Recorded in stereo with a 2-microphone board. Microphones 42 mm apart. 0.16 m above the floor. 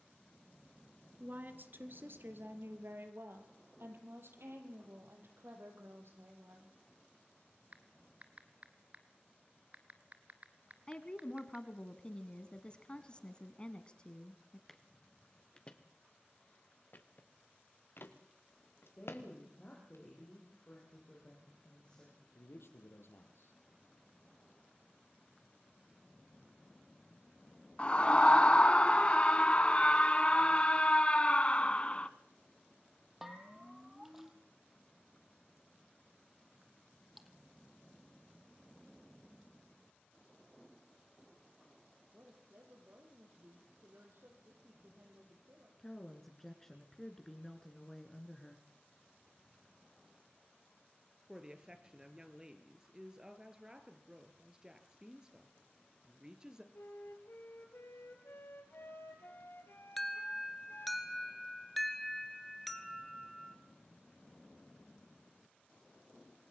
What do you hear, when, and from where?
1.2 s a woman speaking: 45° right (ahead or behind), 1.9 m; by 6.7 s 75° right (ahead or behind), 8 m
7.7 s typing on a keyboard: 35° right (ahead or behind), 1.2 m
10.9 s a woman speaking: 25° left (ahead or behind), 1.2 m
14.7 s footsteps: 10° left (ahead or behind), 3 m; by 20.0 s 85° left, 4 m
19.0 s a woman speaking: 25° left (ahead or behind), 8.5 m
22.4 s a man speaking: 75° left (ahead or behind), 5 m
27.8 s a scream: 30° left (ahead or behind), 1.1 m
33.2 s a bell: 5° right (ahead or behind), 2.5 m
37.1 s a splash: centre (ahead or behind), 1.8 m
42.1 s a woman speaking: 75° right (ahead or behind), 5 m
45.8 s a woman speaking: 10° left (ahead or behind), 2 m
51.3 s a woman speaking: 15° right (ahead or behind), 3 m
56.7 s a flute: 70° left (ahead or behind), 3.5 m
60.0 s an alarm: 5° left (ahead or behind), 1.5 m